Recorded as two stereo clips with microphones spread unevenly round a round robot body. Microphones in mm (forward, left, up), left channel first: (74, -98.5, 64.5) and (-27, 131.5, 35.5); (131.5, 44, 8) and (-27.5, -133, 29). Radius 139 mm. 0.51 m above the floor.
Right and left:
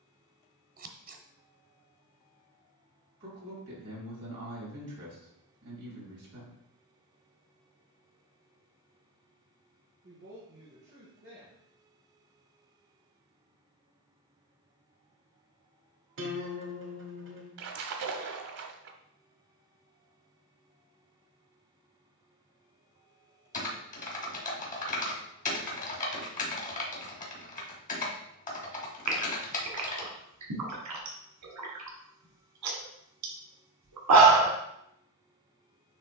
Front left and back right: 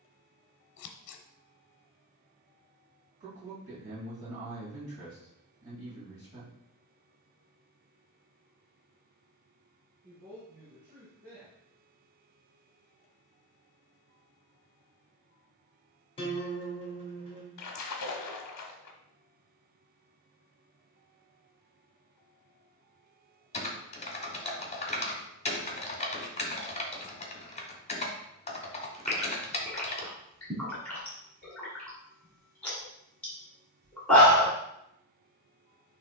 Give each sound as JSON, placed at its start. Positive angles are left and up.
{"t": 0.8, "sound": "scissors", "azimuth_deg": 60, "distance_m": 0.8}
{"t": 3.2, "sound": "a man speaking", "azimuth_deg": 155, "distance_m": 3.5}
{"t": 10.0, "sound": "a woman speaking", "azimuth_deg": 170, "distance_m": 2.5}
{"t": 16.2, "sound": "a guitar", "azimuth_deg": 110, "distance_m": 1.7}
{"t": 17.6, "sound": "a splash", "azimuth_deg": 85, "distance_m": 0.8}
{"t": 23.5, "sound": "typing on a keyboard", "azimuth_deg": -10, "distance_m": 1.6}
{"t": 29.1, "sound": "a gasp", "azimuth_deg": 135, "distance_m": 1.9}